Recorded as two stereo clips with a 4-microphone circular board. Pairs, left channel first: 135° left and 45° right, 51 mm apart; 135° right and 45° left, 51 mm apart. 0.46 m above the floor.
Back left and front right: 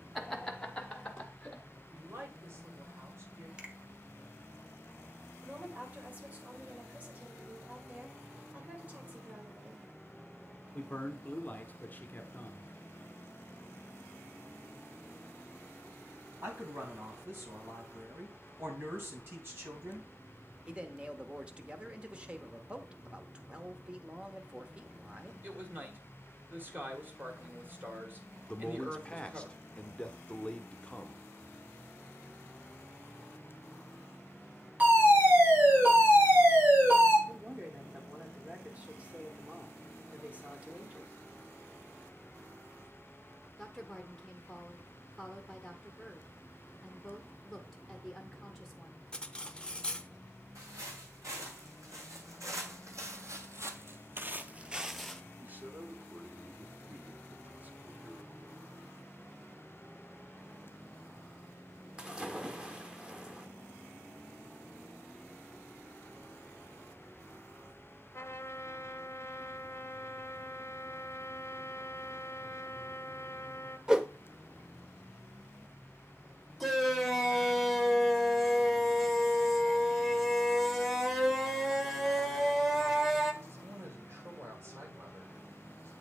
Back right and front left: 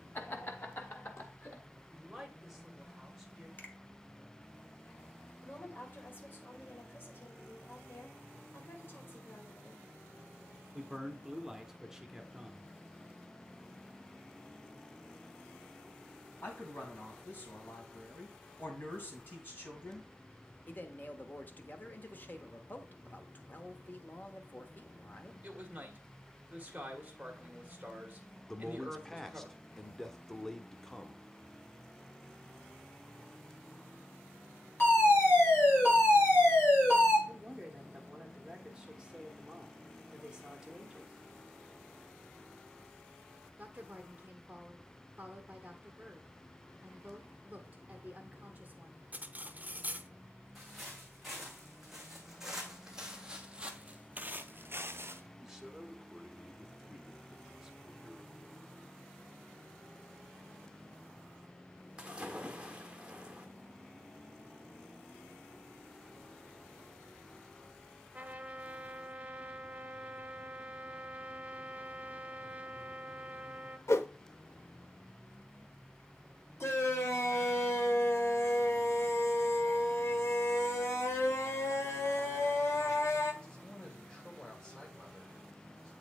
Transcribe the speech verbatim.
like this little house here. The moment after I switched on the electricity in the out there, I heard a taxi driving. We burned blue lights, but she kept on. I could run an office or a library, or nurse and teach children. He then nailed the boards together into the shape of a boat about twelve feet long and four feet wide. It was night. The sky was sparkling with stars. The and moments the passed, and death delayed to come. No wonder that one of the records should say in the mall that they saw two angels. Doctor Barton came forward, followed by Doctor Bird, and both looked at the unconscious one. He said I was ready to get treated for possible miracle.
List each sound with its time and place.
0.1 s laughter: 135° right, 1.0 m; by 1.6 s 160° right, 1.8 m
1.9 s a woman speaking: 40° right, 1.7 m
3.6 s a finger snap: 105° right, 1.3 m
5.4 s a woman speaking: 100° right, 2 m
10.7 s a man speaking: 115° left, 1.0 m
16.4 s a man speaking: 85° right, 3 m
20.7 s a man speaking: 100° right, 0.9 m
25.4 s a man speaking: 5° right, 1.5 m
28.5 s a man speaking: 150° left, 0.8 m
34.8 s a fire alarm: 100° right, 5.5 m
37.3 s a man speaking: 15° right, 1.3 m
43.6 s a woman speaking: 35° left, 0.8 m
49.1 s cutlery clinking: 75° left, 0.6 m
50.5 s footsteps: 45° right, 2.5 m; by 55.2 s 60° left, 0.6 m
55.4 s a man speaking: 30° right, 1.1 m
62.0 s a splash: 5° left, 1.1 m
68.1 s a trumpet: 105° left, 0.5 m
73.9 s a whoosh: 120° right, 0.5 m
76.6 s a shout: 135° right, 1.6 m
83.4 s a man speaking: 60° right, 2 m